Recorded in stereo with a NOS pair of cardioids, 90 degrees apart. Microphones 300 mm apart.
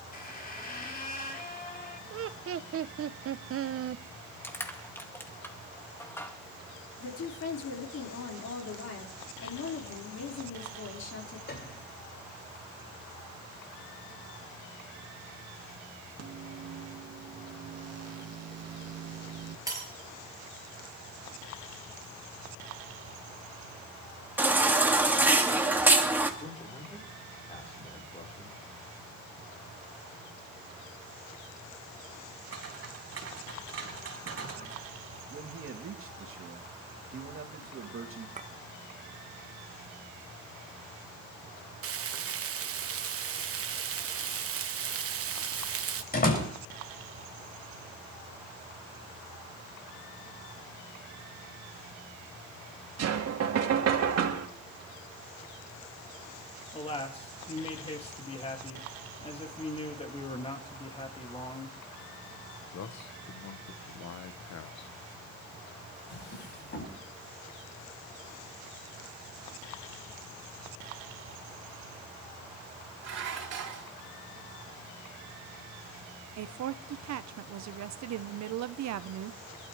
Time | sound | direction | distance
0.1 | a squeak | 30° left | 2.5 m
2.1 | laughter | 50° right | 0.8 m
4.4 | crushing | 10° left | 2.5 m
7.0 | a woman speaking | 55° left | 5 m
11.5 | a piano | 30° left | 3.5 m
16.2 | a microwave | 55° right | 2 m
19.7 | breaking glass | 10° right | 9.5 m
24.4 | a baby crying | 5° right | 2.5 m
26.4 | a man speaking | 20° left | 5 m
32.5 | footsteps | 45° right | 5 m
35.3 | a man speaking | 45° right | 3 m
38.4 | a clink | 30° right | 1.2 m
41.8 | frying | 50° right | 1.2 m
46.1 | a door slam | 30° left | 6.5 m
53.0 | knocking | 60° right | 1.9 m
56.7 | a man speaking | 20° left | 2.5 m
62.7 | a man speaking | 65° left | 1.5 m
66.1 | a drawer | 35° left | 7.5 m
73.0 | dishes clattering | 55° right | 3.5 m
76.4 | a woman speaking | 65° right | 1.0 m